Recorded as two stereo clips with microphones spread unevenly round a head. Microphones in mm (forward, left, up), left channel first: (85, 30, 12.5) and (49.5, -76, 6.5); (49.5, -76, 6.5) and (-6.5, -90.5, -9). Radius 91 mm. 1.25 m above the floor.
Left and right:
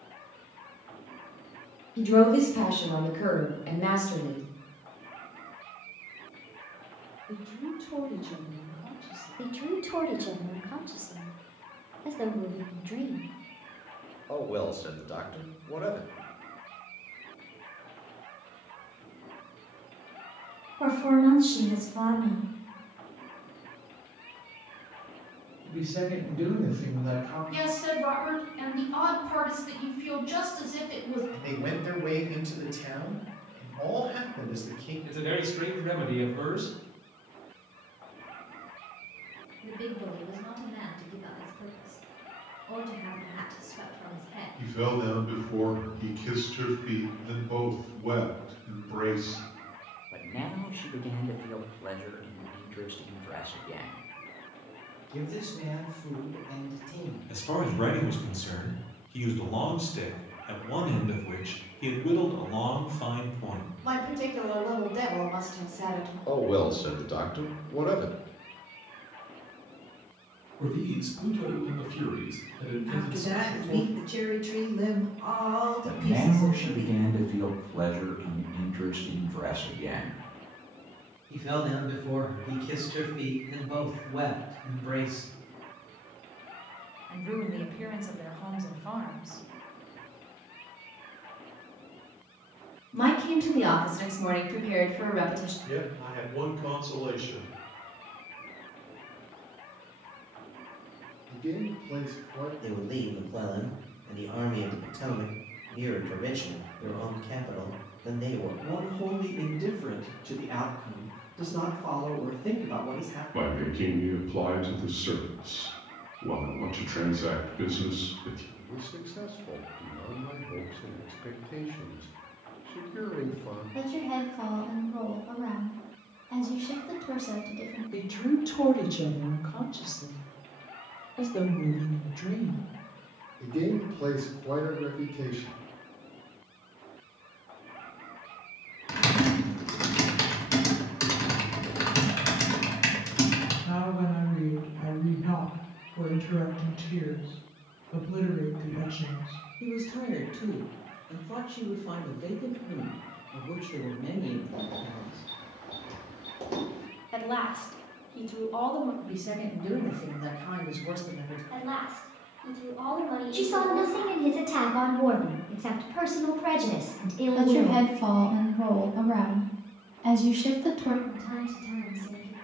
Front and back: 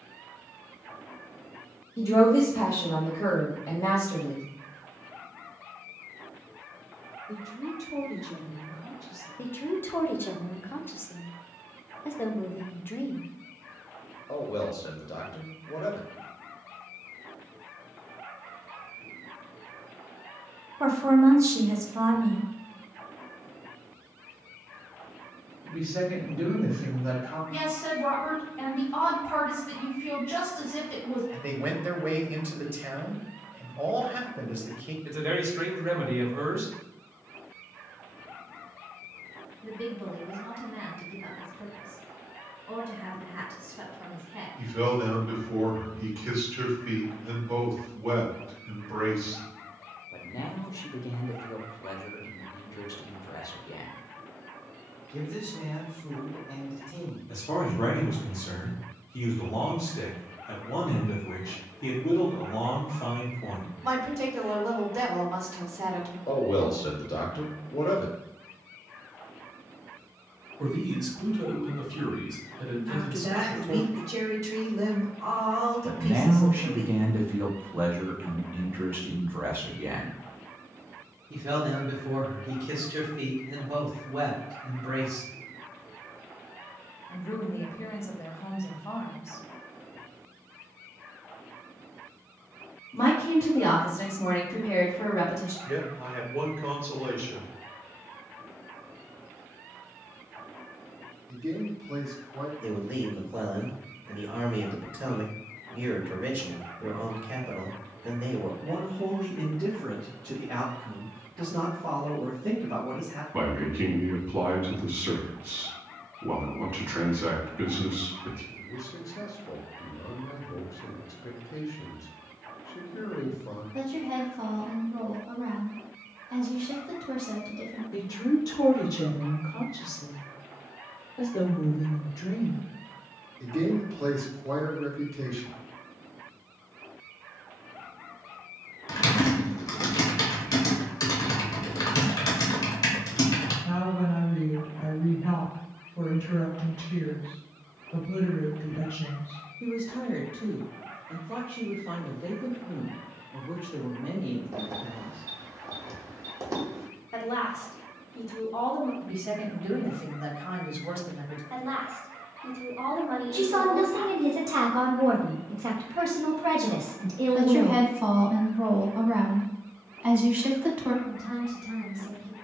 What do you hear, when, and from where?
2.0 s a woman speaking: 65° left, 0.8 m
7.3 s a woman speaking: 170° right, 1.2 m
9.4 s a woman speaking: 40° right, 0.5 m
14.3 s a man speaking: straight ahead, 0.6 m
20.8 s a woman speaking: 160° right, 0.7 m
25.6 s a woman speaking: 150° right, 1.3 m
27.5 s a woman speaking: 95° left, 1.2 m
31.3 s a man speaking: 110° right, 0.9 m
35.0 s a man speaking: 125° right, 1.2 m
39.6 s a woman speaking: 125° right, 1.7 m
44.6 s a man speaking: 145° right, 1.6 m
50.1 s a man speaking: 5° right, 0.6 m
55.1 s a man speaking: 105° left, 0.9 m
57.3 s a man speaking: 55° left, 0.6 m
63.8 s a woman speaking: 140° right, 1.4 m
66.3 s a man speaking: 20° left, 0.7 m
70.6 s a man speaking: 175° right, 1.5 m
72.9 s a woman speaking: 140° right, 1.7 m
75.8 s a man speaking: 175° right, 0.6 m
81.3 s a man speaking: 145° right, 1.0 m
87.1 s a woman speaking: 25° right, 0.6 m
92.9 s a woman speaking: 75° left, 1.0 m
95.6 s a man speaking: 125° right, 1.6 m
101.3 s a man speaking: 165° right, 1.2 m
102.6 s a man speaking: 120° right, 1.5 m
108.6 s a man speaking: 165° left, 0.6 m
113.3 s a man speaking: 125° right, 1.8 m
118.5 s a man speaking: 5° right, 0.6 m
123.7 s a woman speaking: 150° left, 0.6 m
127.9 s a woman speaking: 20° left, 0.7 m
133.4 s a man speaking: 160° right, 1.3 m
138.9 s typing on a keyboard: 10° left, 0.7 m
143.6 s a woman speaking: 90° left, 1.0 m
149.6 s a woman speaking: 130° left, 0.6 m
154.5 s keys jangling: 130° right, 0.8 m
157.1 s a woman speaking: 25° left, 0.6 m
159.0 s a woman speaking: 120° right, 1.4 m
161.5 s a woman speaking: 135° right, 0.9 m
163.3 s a woman speaking: 165° left, 0.6 m
167.3 s a woman speaking: 110° right, 1.2 m
171.0 s a woman speaking: 165° right, 2.0 m